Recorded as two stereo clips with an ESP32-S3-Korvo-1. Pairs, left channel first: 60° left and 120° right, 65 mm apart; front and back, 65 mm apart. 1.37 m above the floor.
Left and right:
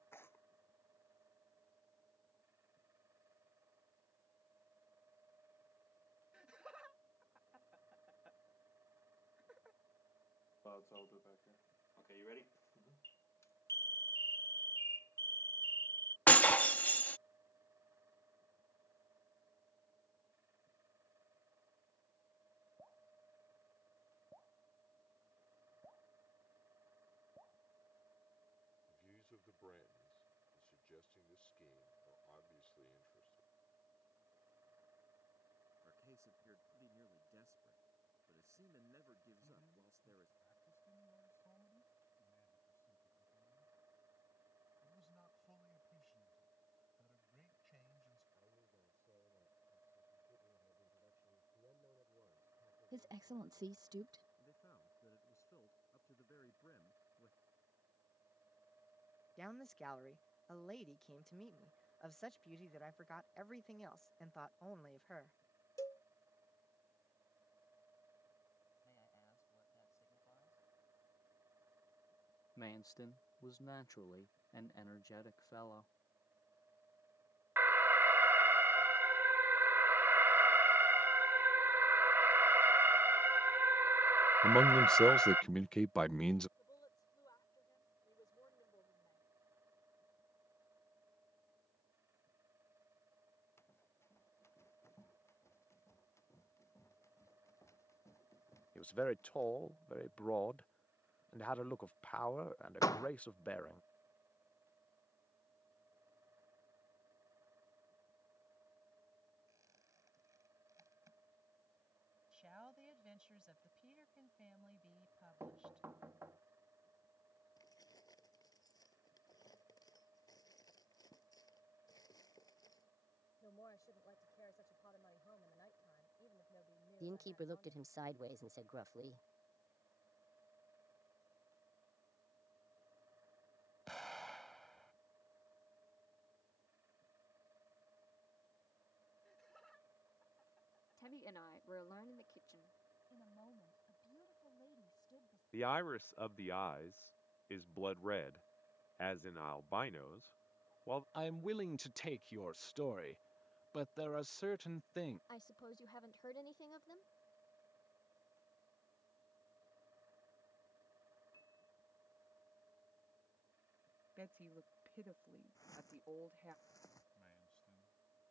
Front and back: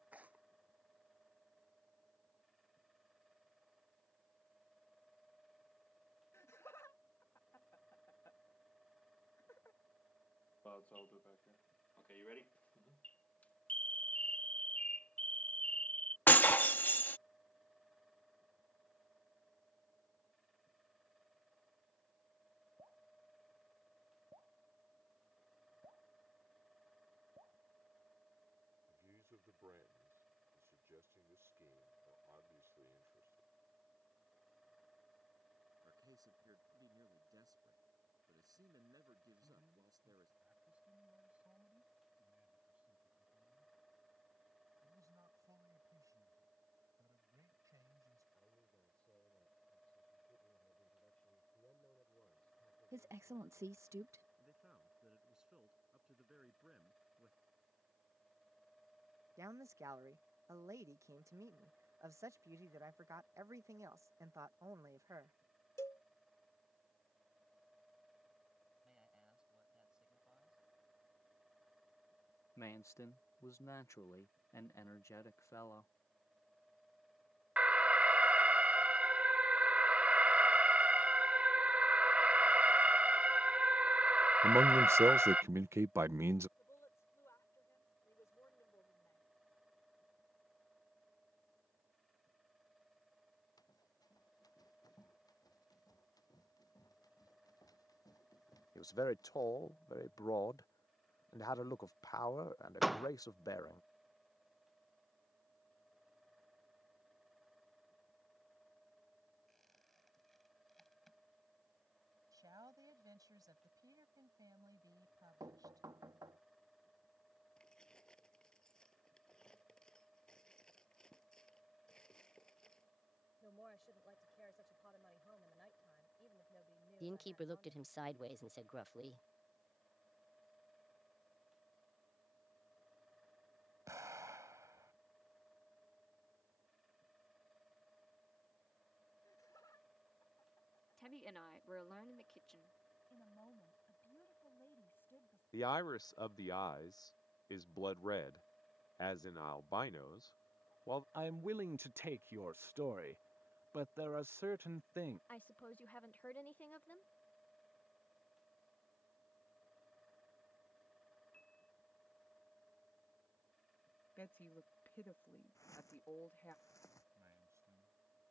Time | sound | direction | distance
0.1 | tearing paper | 115° left | ?
6.3 | laughter | 45° right | ?
10.7 | an alarm | 55° left | ?
16.3 | breaking glass | 20° left | ?
22.8 | dripping | 170° left | ?
28.9 | a man speaking | 135° left | ?
35.8 | a man speaking | 160° right | ?
39.3 | a man speaking | 110° left | ?
44.8 | a man speaking | 150° left | ?
48.3 | a man speaking | 70° right | ?
52.9 | a woman speaking | 135° right | ?
54.4 | a man speaking | 100° left | ?
59.4 | a man speaking | 145° left | ?
65.8 | a cowbell | 35° left | ?
68.8 | a man speaking | 105° left | ?
72.6 | a man speaking | 40° left | ?
77.6 | an alarm | 125° right | ?
84.4 | a man speaking | 140° left | ?
86.6 | a woman speaking | 45° left | ?
93.6 | running footsteps | 10° left | ?
98.8 | a man speaking | 10° right | ?
102.8 | a door slam | 95° left | ?
109.5 | a squeak | 85° right | ?
112.3 | a woman speaking | 160° left | ?
115.4 | knocking | 170° right | ?
117.6 | keys jangling | 80° left | ?
123.4 | a woman speaking | 90° left | ?
127.0 | a woman speaking | 90° right | ?
133.9 | an explosion | 145° left | ?
139.2 | laughter | 25° right | ?
141.0 | a woman speaking | 85° left | ?
143.1 | a woman speaking | 60° left | ?
145.5 | a man speaking | 5° left | ?
151.1 | a man speaking | 145° left | ?
155.3 | a woman speaking | 65° left | ?
161.3 | a piano | 75° left | ?
164.2 | a woman speaking | 60° right | ?
165.6 | footsteps | 35° left | ?
167.2 | a man speaking | 135° left | ?